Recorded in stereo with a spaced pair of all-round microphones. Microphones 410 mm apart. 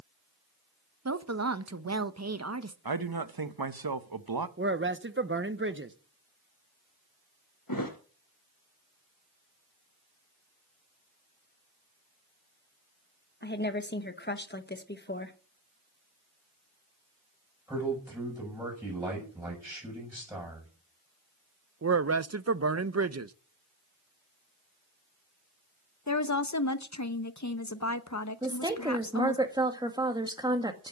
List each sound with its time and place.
1.1 s a woman speaking: 40° right (ahead or behind), 0.9 m
2.9 s a man speaking: 65° right (ahead or behind), 0.9 m
4.6 s a man speaking: 30° right (ahead or behind), 0.7 m
7.7 s a thud: 60° left (ahead or behind), 2 m
13.4 s a woman speaking: 25° left (ahead or behind), 1.3 m
17.7 s a man speaking: 5° right (ahead or behind), 7 m
21.8 s a man speaking: 40° right (ahead or behind), 0.5 m
26.1 s a woman speaking: 45° left (ahead or behind), 0.8 m
28.4 s a woman speaking: 10° right (ahead or behind), 1.9 m